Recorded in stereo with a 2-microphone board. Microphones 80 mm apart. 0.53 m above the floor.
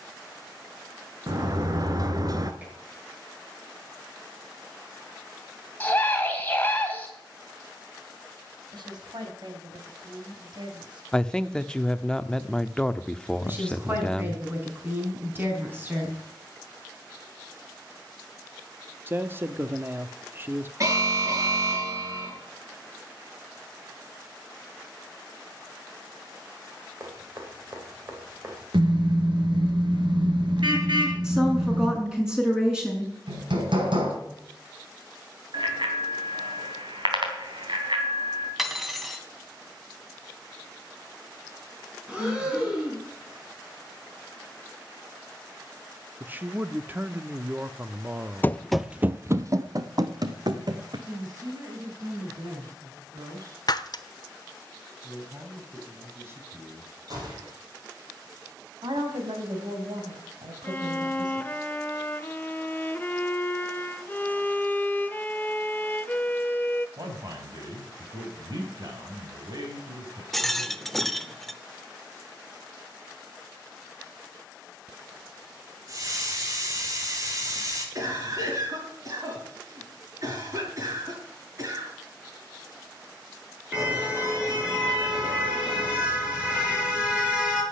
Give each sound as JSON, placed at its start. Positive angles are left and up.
{"t": 1.3, "sound": "a sliding door", "side_deg": -50, "distance_m": 1.3}
{"t": 2.6, "sound": "dishes clattering", "side_deg": -20, "distance_m": 5.5}
{"t": 5.8, "sound": "a scream", "side_deg": 20, "distance_m": 4.5}
{"t": 8.7, "sound": "a woman speaking", "side_deg": -65, "distance_m": 3.5}
{"t": 11.1, "sound": "a man speaking", "side_deg": 10, "distance_m": 0.7}
{"t": 13.4, "sound": "a woman speaking", "side_deg": -25, "distance_m": 5.0}
{"t": 19.1, "sound": "a man speaking", "side_deg": -30, "distance_m": 0.8}
{"t": 20.8, "sound": "an alarm", "side_deg": -45, "distance_m": 6.0}
{"t": 27.0, "sound": "dripping", "side_deg": -40, "distance_m": 3.0}
{"t": 28.7, "sound": "a car horn", "side_deg": -85, "distance_m": 3.5}
{"t": 31.2, "sound": "a woman speaking", "side_deg": -10, "distance_m": 5.5}
{"t": 33.3, "sound": "hammering", "side_deg": -80, "distance_m": 5.5}
{"t": 35.5, "sound": "a bicycle bell", "side_deg": -80, "distance_m": 3.0}
{"t": 38.6, "sound": "cutlery clinking", "side_deg": -5, "distance_m": 2.0}
{"t": 42.1, "sound": "breathing", "side_deg": -15, "distance_m": 4.0}
{"t": 46.2, "sound": "a man speaking", "side_deg": -25, "distance_m": 0.7}
{"t": 48.4, "sound": "running footsteps", "side_deg": 25, "distance_m": 0.6}
{"t": 51.1, "sound": "a woman speaking", "side_deg": -50, "distance_m": 6.5}
{"t": 53.7, "sound": "breaking glass", "side_deg": 55, "distance_m": 0.9}
{"t": 55.0, "sound": "a man speaking", "side_deg": -30, "distance_m": 4.5}
{"t": 57.1, "sound": "a gunshot", "side_deg": -55, "distance_m": 6.0}
{"t": 58.8, "sound": "a woman speaking", "side_deg": -65, "distance_m": 4.0}
{"t": 60.6, "sound": "a violin", "side_deg": 25, "distance_m": 0.7}
{"t": 67.0, "sound": "a man speaking", "side_deg": -60, "distance_m": 3.5}
{"t": 70.3, "sound": "a rattle", "side_deg": 5, "distance_m": 0.9}
{"t": 75.9, "sound": "a hiss", "side_deg": -45, "distance_m": 3.5}
{"t": 78.0, "sound": "a cough", "side_deg": -45, "distance_m": 7.0}
{"t": 83.7, "sound": "a car horn", "side_deg": -15, "distance_m": 6.0}